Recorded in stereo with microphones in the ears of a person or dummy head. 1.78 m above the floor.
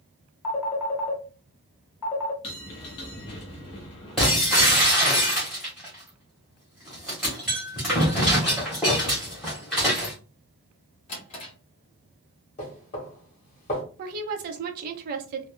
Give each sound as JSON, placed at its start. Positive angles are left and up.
{"t": 0.4, "sound": "a phone ringing", "side_deg": 25, "distance_m": 1.0}
{"t": 2.4, "sound": "a bell", "side_deg": 30, "distance_m": 0.5}
{"t": 4.2, "sound": "breaking glass", "side_deg": 0, "distance_m": 1.0}
{"t": 11.1, "sound": "a drawer", "side_deg": 35, "distance_m": 1.4}
{"t": 12.6, "sound": "knocking", "side_deg": 25, "distance_m": 0.9}
{"t": 14.0, "sound": "a woman speaking", "side_deg": -50, "distance_m": 0.6}